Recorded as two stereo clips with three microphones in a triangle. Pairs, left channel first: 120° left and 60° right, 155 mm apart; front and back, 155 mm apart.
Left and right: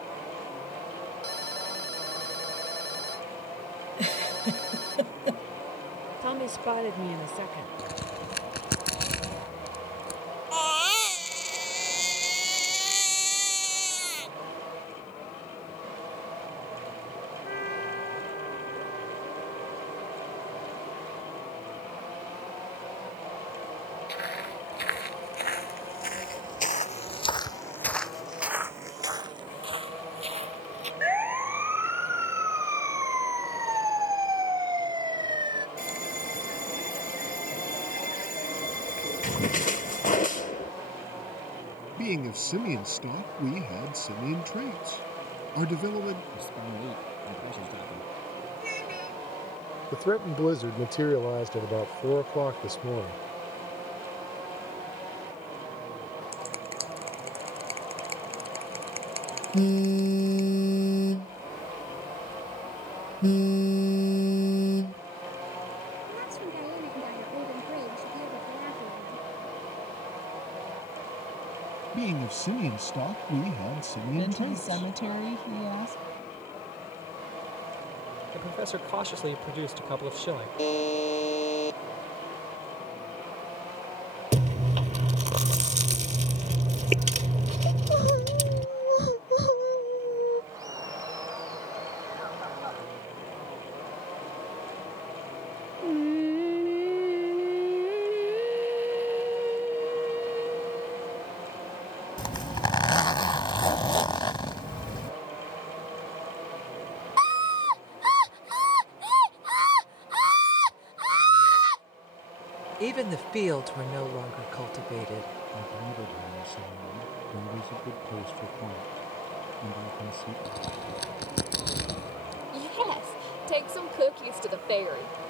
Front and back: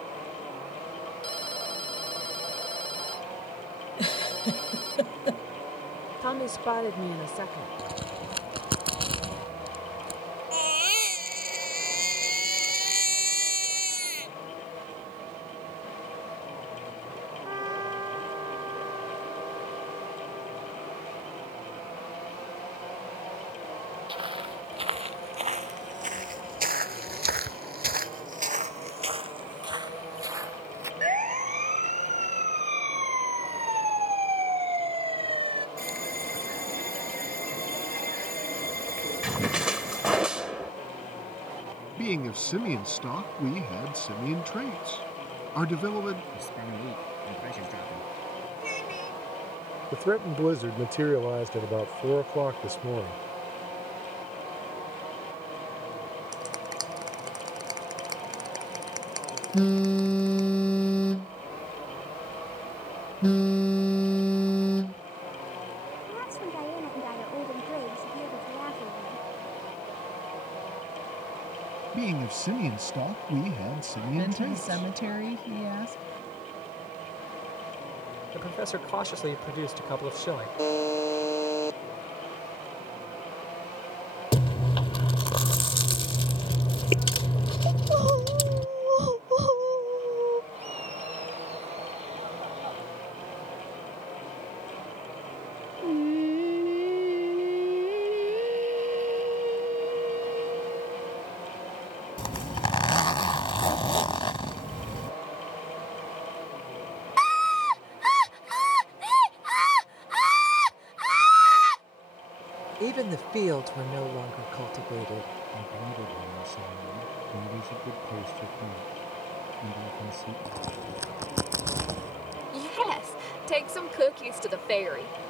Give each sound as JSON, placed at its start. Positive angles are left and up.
{"t": 1.2, "sound": "a ringtone", "azimuth_deg": -60}
{"t": 4.0, "sound": "a giggle", "azimuth_deg": -40}
{"t": 6.2, "sound": "a woman speaking", "azimuth_deg": -55}
{"t": 7.8, "sound": "a crack", "azimuth_deg": 125}
{"t": 10.5, "sound": "a baby crying", "azimuth_deg": -150}
{"t": 17.4, "sound": "a trumpet", "azimuth_deg": 115}
{"t": 24.1, "sound": "footsteps", "azimuth_deg": 120}
{"t": 31.0, "sound": "a siren", "azimuth_deg": -140}
{"t": 35.8, "sound": "a bell", "azimuth_deg": 155}
{"t": 39.2, "sound": "a splash", "azimuth_deg": 95}
{"t": 42.0, "sound": "a man speaking", "azimuth_deg": -80}
{"t": 46.3, "sound": "a man speaking", "azimuth_deg": 0}
{"t": 48.6, "sound": "a child speaking", "azimuth_deg": -40}
{"t": 49.9, "sound": "a man speaking", "azimuth_deg": 130}
{"t": 56.3, "sound": "a finger snap", "azimuth_deg": -115}
{"t": 59.5, "sound": "a phone buzzing", "azimuth_deg": 85}
{"t": 66.1, "sound": "a woman speaking", "azimuth_deg": -75}
{"t": 71.9, "sound": "a man speaking", "azimuth_deg": 160}
{"t": 74.2, "sound": "a woman speaking", "azimuth_deg": 165}
{"t": 78.3, "sound": "a man speaking", "azimuth_deg": -45}
{"t": 80.6, "sound": "a buzzer", "azimuth_deg": 75}
{"t": 84.3, "sound": "chewing", "azimuth_deg": -45}
{"t": 87.7, "sound": "crying", "azimuth_deg": 130}
{"t": 90.5, "sound": "laughter", "azimuth_deg": -130}
{"t": 95.8, "sound": "singing", "azimuth_deg": -140}
{"t": 102.2, "sound": "a zipper", "azimuth_deg": 60}
{"t": 107.2, "sound": "a scream", "azimuth_deg": -85}
{"t": 112.8, "sound": "a woman speaking", "azimuth_deg": -145}
{"t": 115.5, "sound": "a man speaking", "azimuth_deg": 180}
{"t": 120.5, "sound": "a crack", "azimuth_deg": 105}
{"t": 122.5, "sound": "a woman speaking", "azimuth_deg": -90}